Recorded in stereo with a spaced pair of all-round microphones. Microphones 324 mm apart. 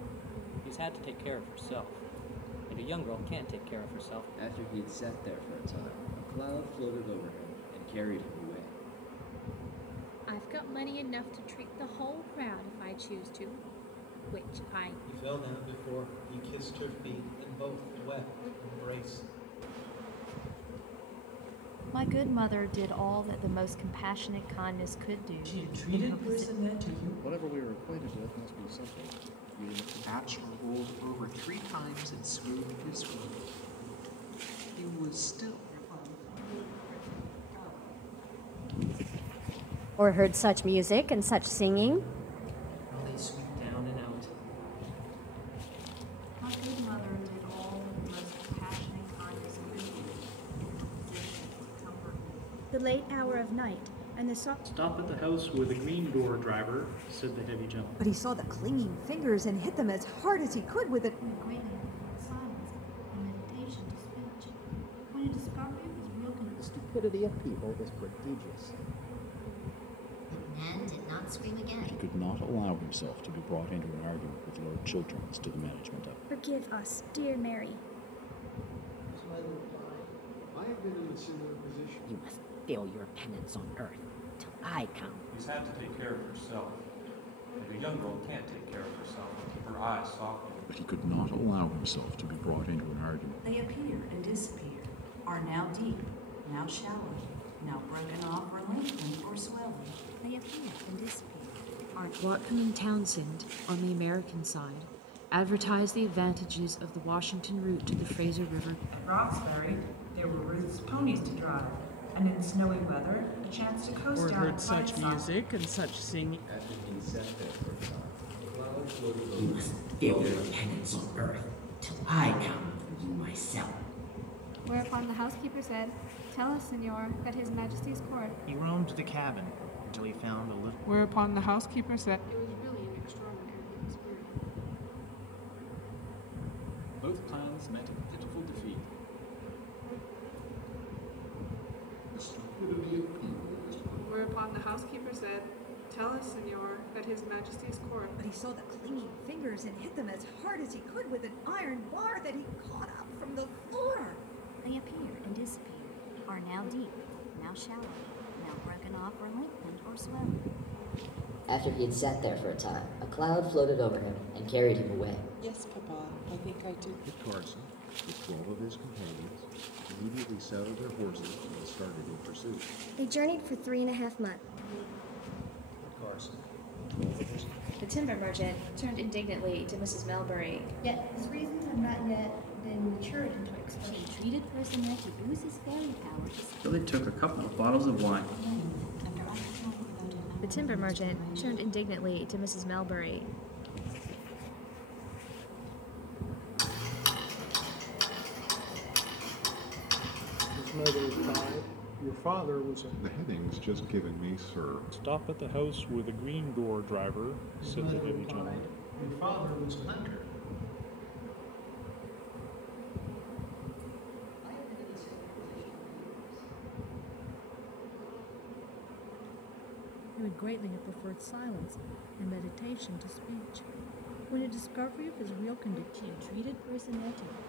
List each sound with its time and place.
0.7 s a man speaking: 20° left (ahead or behind), 1.0 m
4.4 s a man speaking: 30° left (ahead or behind), 2.0 m
10.3 s a woman speaking: 30° left (ahead or behind), 0.8 m
15.1 s a man speaking: 15° left (ahead or behind), 4.5 m
21.9 s a woman speaking: 70° right (ahead or behind), 0.6 m
25.4 s a woman speaking: 40° right (ahead or behind), 5.5 m
27.2 s a man speaking: 25° left (ahead or behind), 1.3 m
29.9 s a woman speaking: 80° left, 2.5 m
35.7 s a man speaking: 70° right (ahead or behind), 6.5 m
40.0 s a woman speaking: 5° right (ahead or behind), 0.6 m
42.9 s a man speaking: 45° right (ahead or behind), 5.5 m
46.4 s a woman speaking: 70° right (ahead or behind), 7.5 m
52.7 s a woman speaking: 35° right (ahead or behind), 0.7 m
54.6 s a man speaking: 40° right (ahead or behind), 2.5 m
58.0 s a woman speaking: 10° right (ahead or behind), 0.8 m
61.2 s a woman speaking: 75° right (ahead or behind), 7.5 m
66.6 s a man speaking: 10° left (ahead or behind), 0.9 m
70.3 s a woman speaking: 60° left (ahead or behind), 4.5 m
71.8 s a man speaking: 20° left (ahead or behind), 0.6 m
76.3 s a woman speaking: 30° left (ahead or behind), 0.7 m
79.1 s a man speaking: 30° left (ahead or behind), 6 m
80.5 s a man speaking: 65° left (ahead or behind), 2.5 m
82.1 s a woman speaking: 5° right (ahead or behind), 0.7 m
85.3 s a man speaking: 10° right (ahead or behind), 7 m
90.7 s a man speaking: 50° left (ahead or behind), 0.8 m
93.4 s a woman speaking: 75° right (ahead or behind), 4 m
100.2 s a woman speaking: 55° left (ahead or behind), 0.8 m
102.2 s a woman speaking: 45° right (ahead or behind), 0.7 m
108.9 s a woman speaking: 55° right (ahead or behind), 6 m
114.2 s a woman speaking: 40° left (ahead or behind), 0.7 m
116.5 s a man speaking: 40° right (ahead or behind), 4 m
119.4 s a woman speaking: 15° right (ahead or behind), 10 m
124.7 s a woman speaking: 60° right (ahead or behind), 1.6 m
128.5 s a man speaking: 55° right (ahead or behind), 0.9 m
130.9 s a woman speaking: 75° left (ahead or behind), 0.6 m
132.3 s a woman speaking: 60° left (ahead or behind), 3 m
137.0 s a man speaking: 75° left (ahead or behind), 2.5 m
142.1 s a man speaking: 85° right, 9.5 m
144.1 s a woman speaking: 45° right (ahead or behind), 2.5 m
148.2 s a woman speaking: 30° right (ahead or behind), 1.7 m
154.6 s a woman speaking: 70° left (ahead or behind), 1.3 m
161.5 s a man speaking: 15° left (ahead or behind), 3.5 m
165.4 s a woman speaking: 15° left (ahead or behind), 2.5 m
167.0 s a man speaking: 40° right (ahead or behind), 0.8 m
173.0 s a woman speaking: 30° right (ahead or behind), 1.0 m
175.8 s a man speaking: 20° left (ahead or behind), 4.5 m
177.8 s a woman speaking: 25° right (ahead or behind), 2.5 m
180.8 s a woman speaking: 25° left (ahead or behind), 6.5 m
183.8 s a woman speaking: 75° right (ahead or behind), 1.8 m
186.6 s a man speaking: 40° right (ahead or behind), 1.9 m
188.3 s a woman speaking: 75° left (ahead or behind), 7 m
190.4 s a woman speaking: 35° left (ahead or behind), 0.6 m
196.6 s ticking: 60° left (ahead or behind), 5.5 m
200.6 s a man speaking: 10° right (ahead or behind), 1.6 m
203.0 s a man speaking: 50° right (ahead or behind), 1.2 m
204.9 s a man speaking: 20° right (ahead or behind), 0.6 m
207.6 s a man speaking: 80° right, 6.5 m
214.4 s a man speaking: 85° right, 5.5 m
220.2 s a woman speaking: 30° left (ahead or behind), 0.6 m
225.9 s a woman speaking: 35° right (ahead or behind), 1.5 m